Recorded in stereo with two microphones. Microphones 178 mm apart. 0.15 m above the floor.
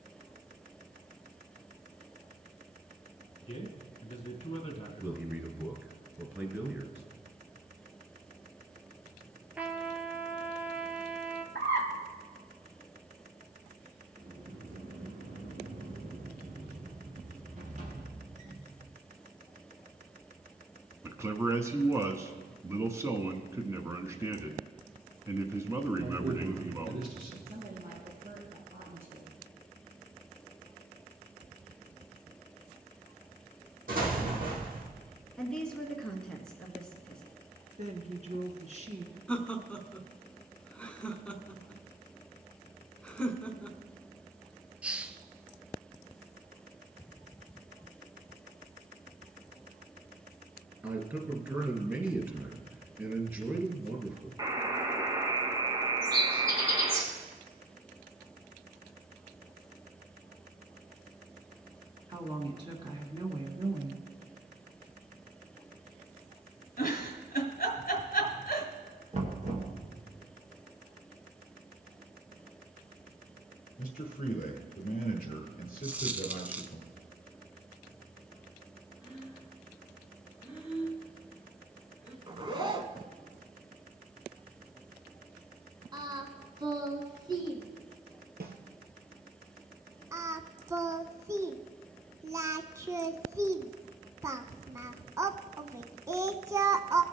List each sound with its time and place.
3.4 s a man speaking: 30° left (ahead or behind), 1.9 m
5.0 s a man speaking: 10° right (ahead or behind), 2.0 m
9.6 s a trumpet: 10° right (ahead or behind), 0.7 m
11.6 s a bird: 75° right (ahead or behind), 3 m
14.2 s a sliding door: 45° right (ahead or behind), 3.5 m
21.0 s a man speaking: 15° right (ahead or behind), 1.1 m
26.0 s a man speaking: 50° right (ahead or behind), 4 m
27.4 s a woman speaking: 55° right (ahead or behind), 3.5 m
33.9 s an explosion: 55° right (ahead or behind), 4 m
35.4 s a woman speaking: 5° left (ahead or behind), 1.7 m
37.8 s a woman speaking: 45° right (ahead or behind), 1.4 m
39.3 s laughter: 5° left (ahead or behind), 1.2 m
44.8 s a hiss: 5° right (ahead or behind), 0.5 m
50.8 s a man speaking: 15° right (ahead or behind), 2.5 m
54.4 s a buzzer: 20° right (ahead or behind), 1.8 m
56.0 s a bird: 60° right (ahead or behind), 4.5 m
62.1 s a woman speaking: 25° right (ahead or behind), 2 m
66.8 s a giggle: 50° left (ahead or behind), 1.8 m
69.1 s knocking: 45° right (ahead or behind), 1.8 m
73.8 s a man speaking: 40° left (ahead or behind), 1.4 m
75.8 s a dropped coin: 10° right (ahead or behind), 0.5 m
79.0 s breathing: 10° right (ahead or behind), 1.6 m
82.3 s a zipper: 25° right (ahead or behind), 0.9 m
85.9 s singing: 25° right (ahead or behind), 1.5 m
88.4 s a snare drum: 65° right (ahead or behind), 1.2 m
90.1 s singing: 20° right (ahead or behind), 0.6 m